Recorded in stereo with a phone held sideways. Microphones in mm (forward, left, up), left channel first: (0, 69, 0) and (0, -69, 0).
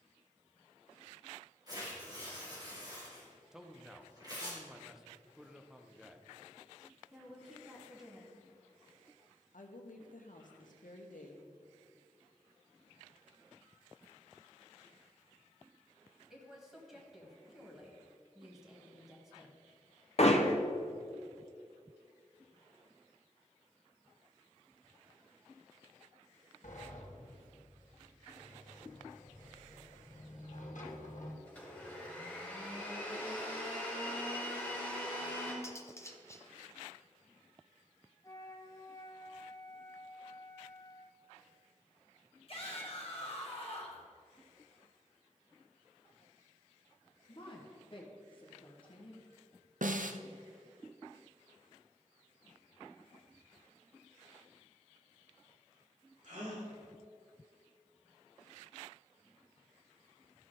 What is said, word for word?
Told you now. Told my master. Put it up on the guy. Now we'll keep that for dinner. I will leave the house this very day. It was subjective, purely, mused Anthony Dexter.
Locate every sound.
1.7 s tearing paper: 30° right (ahead or behind), 3 m
3.5 s a man speaking: 5° right (ahead or behind), 0.9 m
7.1 s a woman speaking: 5° right (ahead or behind), 1.4 m
9.5 s a woman speaking: 80° left, 1.2 m
16.3 s a woman speaking: 5° right (ahead or behind), 1.5 m
20.2 s hammering: 50° left (ahead or behind), 0.8 m
26.6 s a sliding door: 70° left (ahead or behind), 1.6 m
31.4 s a blender: 10° left (ahead or behind), 3.5 m
35.6 s cutlery clinking: 20° left (ahead or behind), 0.6 m
38.2 s a flute: 20° left (ahead or behind), 0.7 m
42.5 s a shout: 45° left (ahead or behind), 2 m
47.3 s a woman speaking: 40° left (ahead or behind), 1.4 m
49.8 s a snare drum: 80° right, 0.6 m
56.2 s a gasp: 70° right (ahead or behind), 2.5 m